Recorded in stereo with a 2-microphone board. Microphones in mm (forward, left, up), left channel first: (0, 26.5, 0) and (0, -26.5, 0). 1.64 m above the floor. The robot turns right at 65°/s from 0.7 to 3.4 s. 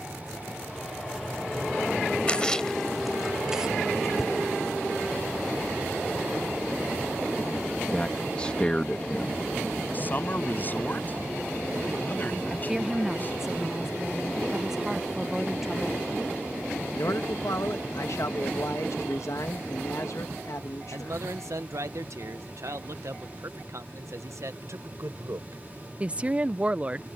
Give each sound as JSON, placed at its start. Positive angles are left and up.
{"t": 2.3, "sound": "a splash", "side_deg": 20}
{"t": 7.9, "sound": "a man speaking", "side_deg": 25}
{"t": 9.9, "sound": "a man speaking", "side_deg": 35}
{"t": 12.5, "sound": "a woman speaking", "side_deg": -10}
{"t": 16.9, "sound": "a man speaking", "side_deg": 75}
{"t": 20.9, "sound": "a man speaking", "side_deg": -70}
{"t": 24.6, "sound": "a man speaking", "side_deg": -65}
{"t": 26.0, "sound": "a woman speaking", "side_deg": -25}